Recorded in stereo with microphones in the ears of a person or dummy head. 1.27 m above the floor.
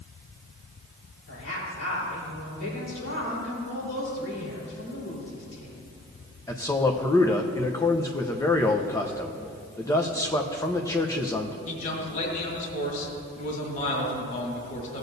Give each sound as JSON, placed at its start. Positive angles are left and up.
{"t": 1.3, "sound": "a woman speaking", "side_deg": 75, "distance_m": 4.0}
{"t": 6.5, "sound": "a man speaking", "side_deg": 15, "distance_m": 0.7}
{"t": 11.7, "sound": "a man speaking", "side_deg": 45, "distance_m": 2.0}